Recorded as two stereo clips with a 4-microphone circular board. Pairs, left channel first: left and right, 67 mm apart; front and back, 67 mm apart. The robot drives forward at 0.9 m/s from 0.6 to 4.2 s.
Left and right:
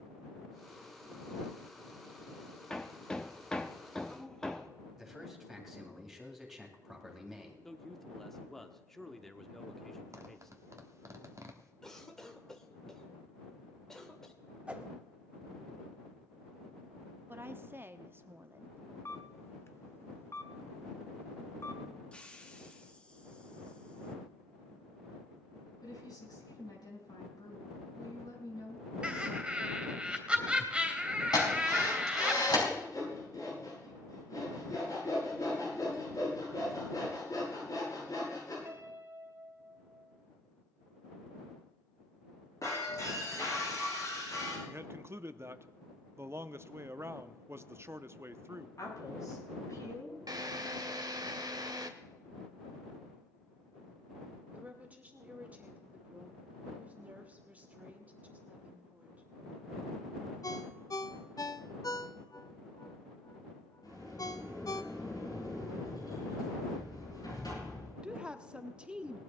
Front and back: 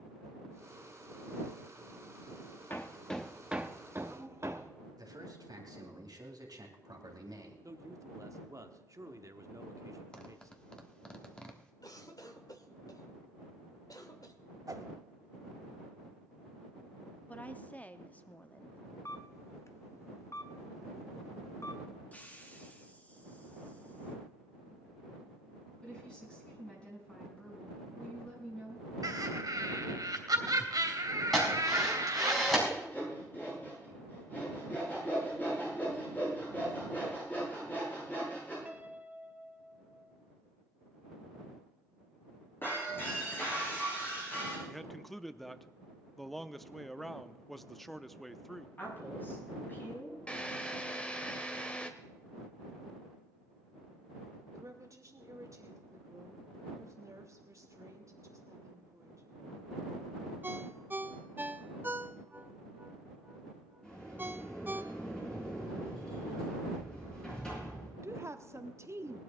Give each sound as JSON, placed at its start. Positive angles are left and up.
{"t": 2.7, "sound": "hammering", "azimuth_deg": 20, "distance_m": 1.0}
{"t": 5.0, "sound": "a man speaking", "azimuth_deg": 180, "distance_m": 3.0}
{"t": 7.7, "sound": "a man speaking", "azimuth_deg": 175, "distance_m": 1.1}
{"t": 10.1, "sound": "a zipper", "azimuth_deg": -75, "distance_m": 1.3}
{"t": 11.8, "sound": "a cough", "azimuth_deg": 10, "distance_m": 1.9}
{"t": 14.7, "sound": "a whoosh", "azimuth_deg": -160, "distance_m": 1.0}
{"t": 17.3, "sound": "a woman speaking", "azimuth_deg": -55, "distance_m": 0.7}
{"t": 19.1, "sound": "a camera shutter", "azimuth_deg": 40, "distance_m": 0.9}
{"t": 22.1, "sound": "a hiss", "azimuth_deg": 35, "distance_m": 1.3}
{"t": 25.8, "sound": "a woman speaking", "azimuth_deg": 75, "distance_m": 5.5}
{"t": 29.0, "sound": "laughter", "azimuth_deg": -165, "distance_m": 3.0}
{"t": 31.3, "sound": "a drill", "azimuth_deg": 85, "distance_m": 5.0}
{"t": 32.7, "sound": "sawing", "azimuth_deg": 60, "distance_m": 8.5}
{"t": 38.6, "sound": "a piano", "azimuth_deg": -115, "distance_m": 1.8}
{"t": 42.6, "sound": "breaking glass", "azimuth_deg": 55, "distance_m": 6.5}
{"t": 44.7, "sound": "a man speaking", "azimuth_deg": -85, "distance_m": 0.6}
{"t": 48.8, "sound": "a woman speaking", "azimuth_deg": 55, "distance_m": 6.0}
{"t": 50.3, "sound": "a drill", "azimuth_deg": -75, "distance_m": 1.2}
{"t": 54.5, "sound": "a woman speaking", "azimuth_deg": -155, "distance_m": 2.0}
{"t": 60.4, "sound": "a ringtone", "azimuth_deg": 120, "distance_m": 0.6}
{"t": 63.8, "sound": "a sliding door", "azimuth_deg": 70, "distance_m": 9.0}
{"t": 68.0, "sound": "a woman speaking", "azimuth_deg": -160, "distance_m": 0.9}